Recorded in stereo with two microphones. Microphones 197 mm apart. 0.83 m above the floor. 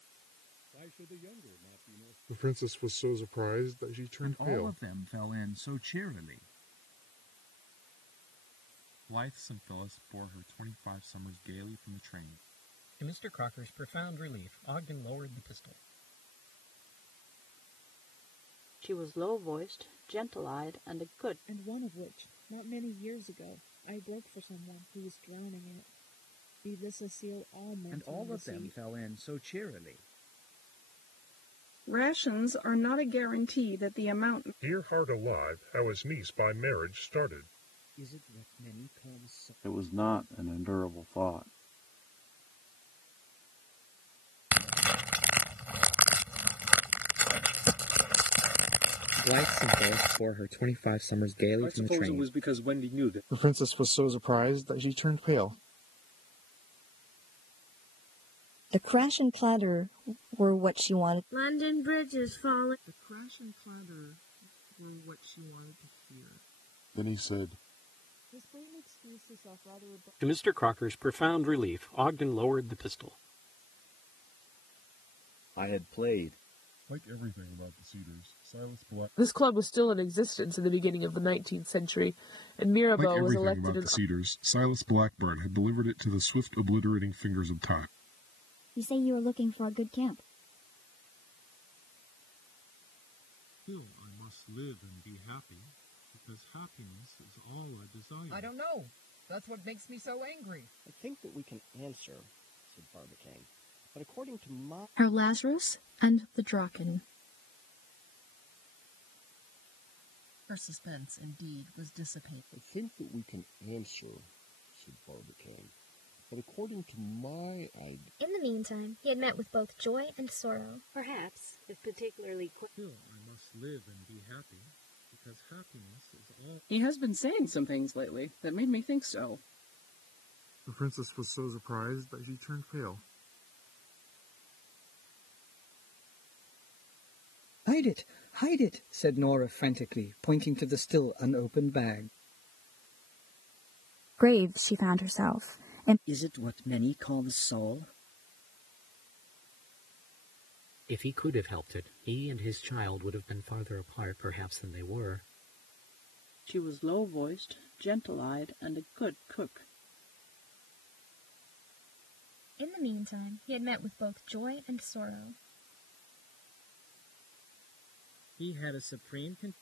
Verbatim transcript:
Why should the younger not be more? The princess was so surprised that she turned and pale. All of them fell in so cheerily. Blythe and Phyllis bore her twenty-five summers gaily from the train. To Mister Crocker's profound relief, Ogden lowered the pistol. She was low-voiced, gentle-eyed, and a good... And one of which, not many years ago, I broke for someone who was drowning in it. Be this a seal all men And all of them fell in so cheerily. Rations are not a guarantee that the amount... Dear Heart Alive, how his niece by marriage started. Is it what many call so It was not an endurable thought. Blythe and Phyllis bore her twenty-five summers gaily from the train. I suppose it was because Wendy knew that. The princess was so surprised that she turned pale. The crash and clatter were what she wanted. London Bridge is falling. The crash and clatter were what she wanted to hear. Then he said, This brain excused herself rather... To Mister Crocker's profound relief, Ogden lowered the pistol. I had played. Like everything about the Cedars, Silas Black... This club was still in existence in the beginning of the nineteenth century, and Mirabeau like was elected... Like everything about the Cedars, Silas Blackburn had delivered it to the swift obliterating fingers of time. You say you were looking for a good camp. Still, I must live and be happy, because happiness is all I desire. I don't know. That's what makes me so angry. I think that we can answer, said Barbicane. But according to my... Herr Lazarus and the Draken. Her suspense, indeed, was dissipated. I think that we can answer, said Barbicane. But according to my idea... In the meantime, he had met with both joy and sorrow. Perhaps, if particularly quick... Still, I must live and be happy, because happiness is all... He has been saying some things lately that made me think so. The princess was so surprised that she turned pale. Hide it! Hide it! Said Nora frantically, pointing to the still unopened bag. Graves, she found herself. And is it what many call the soul? If he could have helped it, he and his child would have been farther apart, perhaps, than they were. She was low-voiced, gentle-eyed, and a good cook. In the meantime, he had met with both joy and sorrow. He had a supreme...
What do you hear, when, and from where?
0.7 s a man speaking: 40° right (ahead or behind)
2.3 s a man speaking: 55° right (ahead or behind)
4.2 s a man speaking: 75° right (ahead or behind)
9.1 s a man speaking: 80° right
13.0 s a man speaking: 65° left (ahead or behind)
18.8 s a woman speaking: 5° right (ahead or behind)
21.5 s a woman speaking: 35° left (ahead or behind)
27.9 s a man speaking: centre (ahead or behind)
31.9 s a woman speaking: 65° left (ahead or behind)
34.6 s a man speaking: 70° right (ahead or behind)
38.0 s a man speaking: 50° left (ahead or behind)
39.6 s a man speaking: 10° left (ahead or behind)
44.5 s tearing paper: 10° right (ahead or behind)
49.2 s a man speaking: 50° left (ahead or behind)
51.6 s a man speaking: 60° right (ahead or behind)
53.3 s a man speaking: 30° right (ahead or behind)
58.7 s a woman speaking: 30° right (ahead or behind)
61.3 s singing: 75° left (ahead or behind)
62.9 s a woman speaking: 75° right (ahead or behind)
67.0 s a man speaking: 25° left (ahead or behind)
68.3 s a woman speaking: 15° right (ahead or behind)
70.2 s a man speaking: centre (ahead or behind)
75.6 s a man speaking: 45° left (ahead or behind)
76.9 s a man speaking: 80° right
79.2 s a woman speaking: 20° left (ahead or behind)
83.0 s a man speaking: 80° right
88.8 s a woman speaking: 30° left (ahead or behind)
93.7 s a man speaking: 85° left
98.3 s a woman speaking: 60° right (ahead or behind)
100.9 s a man speaking: 5° right (ahead or behind)
105.0 s a woman speaking: 65° left (ahead or behind)
110.5 s a woman speaking: 80° right
112.5 s a man speaking: 30° left (ahead or behind)
118.2 s a woman speaking: 80° right
121.0 s a woman speaking: 45° right (ahead or behind)
122.8 s a man speaking: 65° right (ahead or behind)
126.7 s a woman speaking: 65° left (ahead or behind)
130.7 s a man speaking: 15° right (ahead or behind)
137.7 s a man speaking: 50° left (ahead or behind)
144.2 s a woman speaking: 15° right (ahead or behind)
146.1 s a man speaking: 65° left (ahead or behind)
150.9 s a man speaking: 65° right (ahead or behind)
156.5 s a woman speaking: 70° left (ahead or behind)
162.6 s a woman speaking: 75° right (ahead or behind)
168.4 s a man speaking: 65° left (ahead or behind)